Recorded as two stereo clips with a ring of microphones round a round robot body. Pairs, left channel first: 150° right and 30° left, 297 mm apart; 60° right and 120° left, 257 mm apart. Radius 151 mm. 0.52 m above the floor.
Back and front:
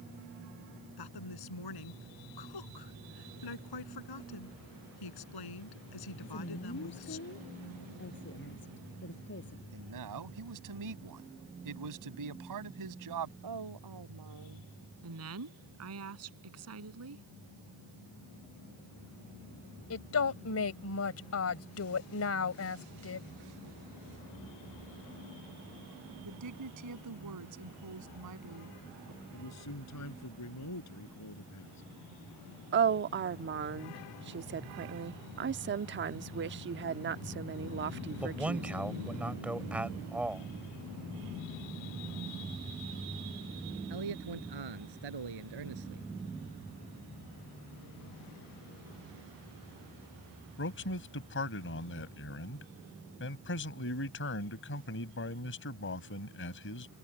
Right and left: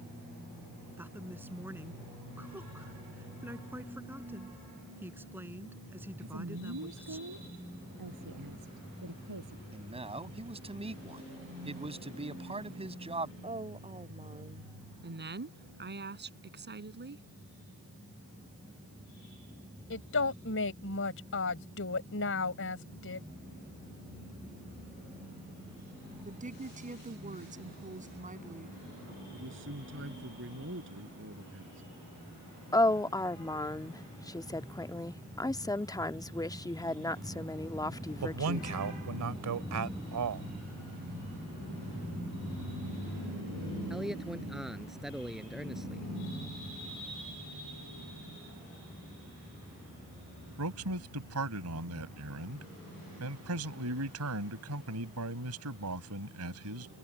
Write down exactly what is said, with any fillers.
Got them this morning. Cook! And I'd quite forgotten, he explained as he divided them with the... Elsie asked, then Casey. And now he was to meet one. It was to be a part of his job. Oh, Armand. And then? I asked excitedly. It don't make much odds do it now, asked Dick. The dignity of the words imposed mightily. It was soon time for Grenoble to recall the past. Oh, Armand, she said quaintly, I sometimes wish you had not so many lofty virtues. But one cow would not go at all. Elliot went on, steadily and earnestly. Rokesmith departed on that errand, and presently returned accompanied by Mister Boffin at his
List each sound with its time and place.
1.0 s a woman speaking: 155° right
6.2 s a woman speaking: 155° left
9.7 s a man speaking: 50° left
13.4 s a woman speaking: 55° left
15.0 s a woman speaking: 70° left
19.9 s a woman speaking: 110° right
26.2 s a woman speaking: 60° left
29.3 s a man speaking: 175° left
32.7 s a woman speaking: 10° left
38.2 s a man speaking: 115° left
43.9 s a man speaking: 30° left
50.6 s a man speaking: 160° left